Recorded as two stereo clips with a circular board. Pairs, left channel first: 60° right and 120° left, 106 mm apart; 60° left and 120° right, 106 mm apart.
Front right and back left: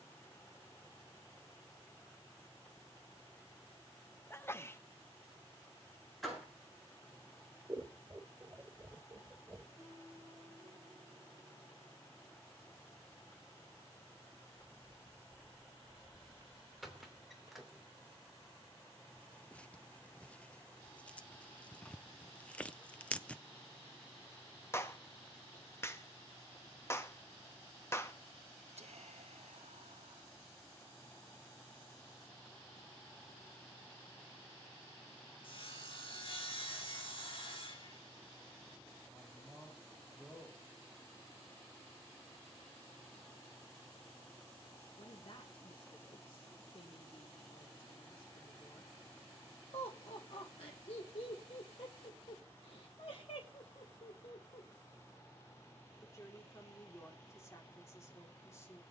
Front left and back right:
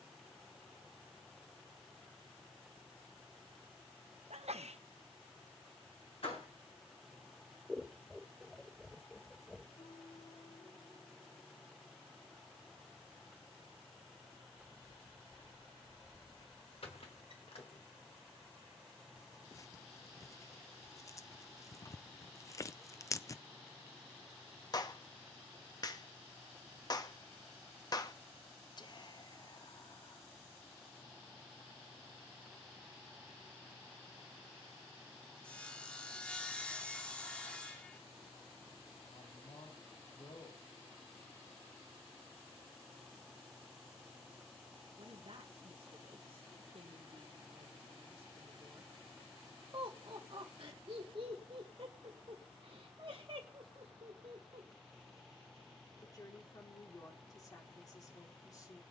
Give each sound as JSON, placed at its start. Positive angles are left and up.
{"t": 4.3, "sound": "a sneeze", "azimuth_deg": -125, "distance_m": 1.0}
{"t": 6.2, "sound": "a door slam", "azimuth_deg": 30, "distance_m": 10.0}
{"t": 7.7, "sound": "scissors", "azimuth_deg": 145, "distance_m": 1.0}
{"t": 9.8, "sound": "a piano", "azimuth_deg": 55, "distance_m": 4.0}
{"t": 14.3, "sound": "footsteps", "azimuth_deg": 75, "distance_m": 5.0}
{"t": 16.8, "sound": "a squeak", "azimuth_deg": 30, "distance_m": 2.5}
{"t": 19.2, "sound": "tearing paper", "azimuth_deg": 15, "distance_m": 0.6}
{"t": 24.7, "sound": "a clap", "azimuth_deg": 5, "distance_m": 1.1}
{"t": 28.8, "sound": "whispering", "azimuth_deg": 110, "distance_m": 1.0}
{"t": 35.4, "sound": "sawing", "azimuth_deg": -20, "distance_m": 2.5}
{"t": 39.1, "sound": "a man speaking", "azimuth_deg": 25, "distance_m": 6.5}
{"t": 45.0, "sound": "a woman speaking", "azimuth_deg": -85, "distance_m": 3.0}
{"t": 49.7, "sound": "laughter", "azimuth_deg": -85, "distance_m": 1.6}
{"t": 56.0, "sound": "a woman speaking", "azimuth_deg": 5, "distance_m": 3.5}